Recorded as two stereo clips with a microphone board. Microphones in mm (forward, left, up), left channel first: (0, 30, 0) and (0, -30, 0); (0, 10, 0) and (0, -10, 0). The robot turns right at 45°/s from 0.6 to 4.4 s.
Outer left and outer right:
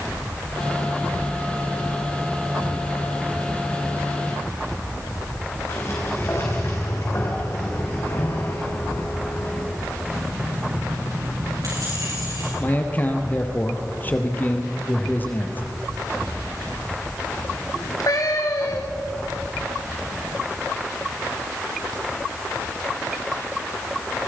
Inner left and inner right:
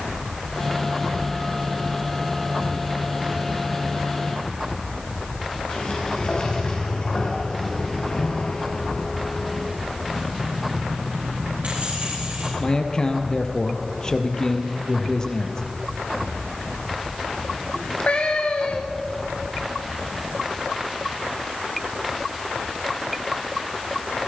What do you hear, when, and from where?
5.7 s a sliding door: 45° left (ahead or behind), 6 m
10.1 s keys jangling: 70° right (ahead or behind), 8 m
12.6 s a man speaking: 30° left (ahead or behind), 3 m
17.8 s a cat meowing: 65° left (ahead or behind), 3 m